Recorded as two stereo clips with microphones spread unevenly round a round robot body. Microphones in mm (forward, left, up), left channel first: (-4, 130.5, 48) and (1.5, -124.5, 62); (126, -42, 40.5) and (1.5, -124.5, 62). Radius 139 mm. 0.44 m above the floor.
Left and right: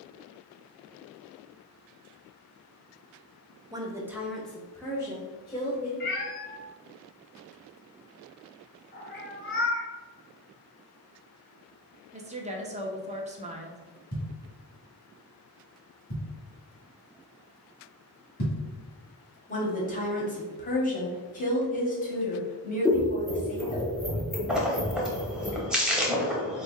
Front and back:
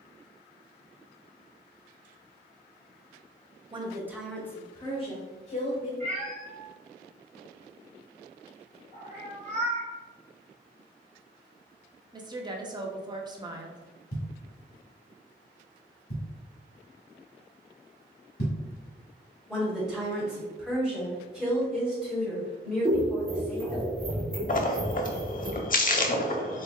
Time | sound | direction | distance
3.7 | a woman speaking | 150° right | 0.9 m
6.0 | a cat meowing | 145° left | 1.0 m
12.1 | a woman speaking | 110° right | 0.7 m
14.1 | a thud | 35° left | 1.6 m
19.5 | a woman speaking | 115° left | 1.5 m
22.9 | scissors | 175° left | 1.1 m
24.5 | a splash | straight ahead | 0.8 m